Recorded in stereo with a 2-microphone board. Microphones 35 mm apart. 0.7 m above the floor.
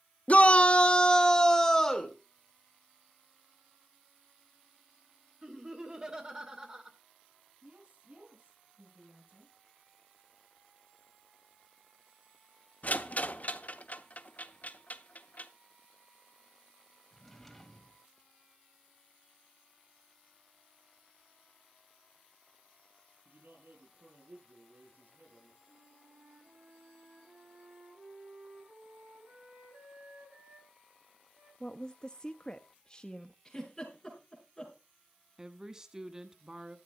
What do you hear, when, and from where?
0.3 s a shout: 45° left (ahead or behind), 0.9 m; by 2.1 s 10° left (ahead or behind), 2.5 m
5.4 s laughter: 25° right (ahead or behind), 3 m
7.6 s a woman speaking: 50° right (ahead or behind), 6 m
12.8 s a rattle: 50° left (ahead or behind), 1.0 m
17.1 s a drawer: 5° left (ahead or behind), 1.7 m
23.2 s a man speaking: 75° right (ahead or behind), 9 m
25.7 s a flute: 85° right, 5.5 m
31.6 s a woman speaking: 25° left (ahead or behind), 0.6 m
33.5 s a giggle: 10° left (ahead or behind), 6 m
35.4 s a woman speaking: 15° right (ahead or behind), 1.0 m